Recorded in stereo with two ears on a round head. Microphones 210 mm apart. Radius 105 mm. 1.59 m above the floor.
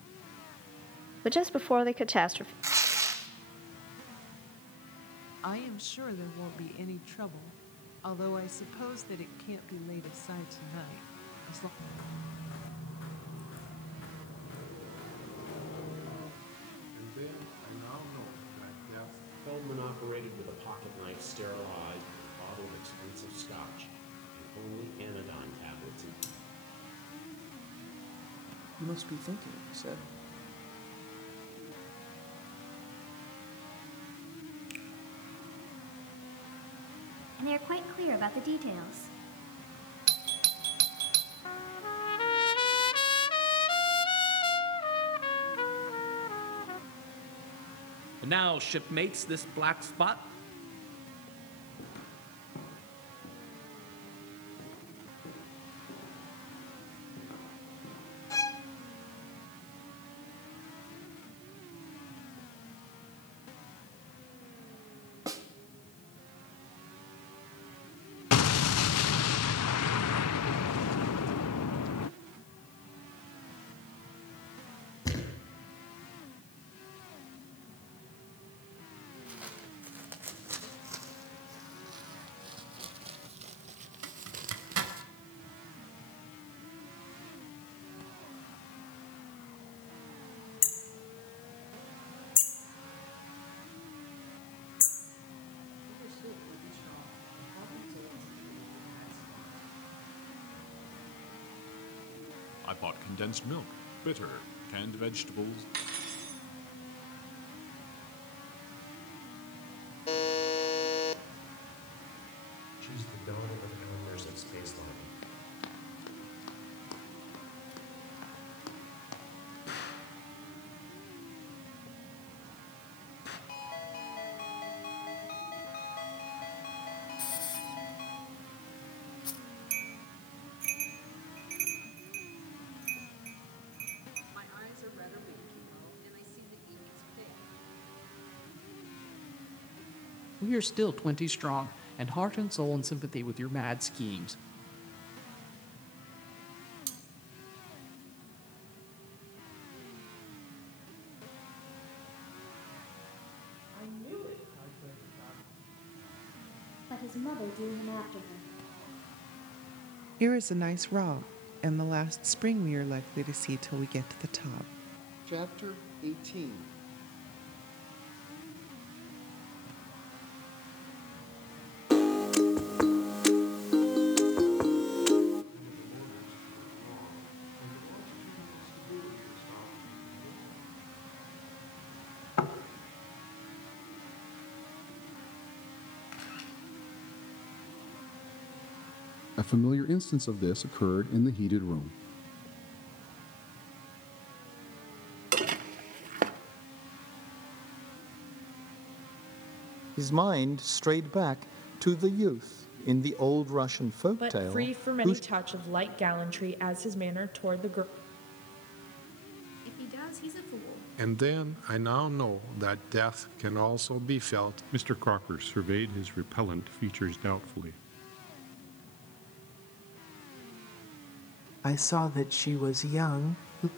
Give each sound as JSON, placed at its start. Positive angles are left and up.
{"t": 1.2, "sound": "a woman speaking", "side_deg": -5, "distance_m": 1.0}
{"t": 2.6, "sound": "tearing paper", "side_deg": -15, "distance_m": 2.0}
{"t": 5.4, "sound": "a woman speaking", "side_deg": 80, "distance_m": 1.4}
{"t": 11.8, "sound": "footsteps", "side_deg": 60, "distance_m": 7.0}
{"t": 16.9, "sound": "a man speaking", "side_deg": -75, "distance_m": 4.5}
{"t": 19.4, "sound": "a man speaking", "side_deg": -30, "distance_m": 5.5}
{"t": 26.2, "sound": "cutlery clinking", "side_deg": 30, "distance_m": 3.5}
{"t": 28.8, "sound": "a man speaking", "side_deg": -15, "distance_m": 2.0}
{"t": 34.7, "sound": "a finger snap", "side_deg": 0, "distance_m": 3.0}
{"t": 37.4, "sound": "a woman speaking", "side_deg": -65, "distance_m": 3.0}
{"t": 40.1, "sound": "a doorbell", "side_deg": -80, "distance_m": 2.5}
{"t": 41.5, "sound": "a trumpet", "side_deg": 20, "distance_m": 0.7}
{"t": 48.2, "sound": "a man speaking", "side_deg": -45, "distance_m": 1.4}
{"t": 51.8, "sound": "footsteps", "side_deg": 45, "distance_m": 6.5}
{"t": 58.3, "sound": "a violin", "side_deg": 15, "distance_m": 1.3}
{"t": 65.3, "sound": "a snare drum", "side_deg": -15, "distance_m": 3.0}
{"t": 68.3, "sound": "an explosion", "side_deg": 75, "distance_m": 0.8}
{"t": 75.0, "sound": "a thud", "side_deg": 15, "distance_m": 6.5}
{"t": 79.3, "sound": "footsteps", "side_deg": -5, "distance_m": 4.0}
{"t": 84.0, "sound": "a zipper", "side_deg": -70, "distance_m": 4.0}
{"t": 90.6, "sound": "hammering", "side_deg": 35, "distance_m": 4.5}
{"t": 95.9, "sound": "a woman speaking", "side_deg": -45, "distance_m": 6.0}
{"t": 102.6, "sound": "a man speaking", "side_deg": 75, "distance_m": 1.4}
{"t": 105.7, "sound": "cutlery clinking", "side_deg": -40, "distance_m": 8.0}
{"t": 110.1, "sound": "a buzzer", "side_deg": 25, "distance_m": 1.7}
{"t": 112.8, "sound": "a man speaking", "side_deg": 50, "distance_m": 7.0}
{"t": 115.2, "sound": "running footsteps", "side_deg": 50, "distance_m": 3.0}
{"t": 119.7, "sound": "a gunshot", "side_deg": 45, "distance_m": 3.0}
{"t": 123.5, "sound": "a ringtone", "side_deg": 40, "distance_m": 5.0}
{"t": 127.2, "sound": "a hiss", "side_deg": 20, "distance_m": 1.2}
{"t": 129.7, "sound": "a bell", "side_deg": -80, "distance_m": 1.6}
{"t": 134.3, "sound": "a woman speaking", "side_deg": -65, "distance_m": 5.0}
{"t": 140.4, "sound": "a woman speaking", "side_deg": 0, "distance_m": 1.2}
{"t": 146.9, "sound": "cutlery clinking", "side_deg": -55, "distance_m": 3.0}
{"t": 153.7, "sound": "a woman speaking", "side_deg": -20, "distance_m": 8.0}
{"t": 156.9, "sound": "a woman speaking", "side_deg": 15, "distance_m": 4.5}
{"t": 160.2, "sound": "a woman speaking", "side_deg": -35, "distance_m": 0.7}
{"t": 165.3, "sound": "a man speaking", "side_deg": -25, "distance_m": 2.5}
{"t": 171.9, "sound": "a piano", "side_deg": 0, "distance_m": 1.6}
{"t": 175.5, "sound": "a man speaking", "side_deg": 90, "distance_m": 6.0}
{"t": 182.4, "sound": "knocking", "side_deg": 80, "distance_m": 3.0}
{"t": 186.1, "sound": "a camera shutter", "side_deg": 75, "distance_m": 7.5}
{"t": 189.4, "sound": "a man speaking", "side_deg": 20, "distance_m": 0.5}
{"t": 195.3, "sound": "dishes clattering", "side_deg": -35, "distance_m": 0.8}
{"t": 200.0, "sound": "a man speaking", "side_deg": -15, "distance_m": 0.5}
{"t": 204.2, "sound": "a woman speaking", "side_deg": -30, "distance_m": 2.0}
{"t": 209.7, "sound": "a woman speaking", "side_deg": 60, "distance_m": 2.5}
{"t": 211.0, "sound": "a man speaking", "side_deg": -65, "distance_m": 0.7}
{"t": 214.7, "sound": "a man speaking", "side_deg": -50, "distance_m": 0.6}
{"t": 221.6, "sound": "a woman speaking", "side_deg": 10, "distance_m": 1.2}